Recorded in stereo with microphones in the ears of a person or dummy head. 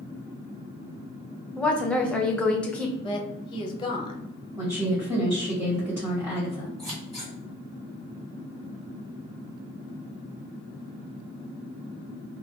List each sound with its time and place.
1.6 s a woman speaking: 5° left (ahead or behind), 0.6 m
3.0 s a woman speaking: 30° left (ahead or behind), 0.6 m
4.6 s a woman speaking: 10° right (ahead or behind), 1.3 m
6.8 s scissors: centre (ahead or behind), 1.7 m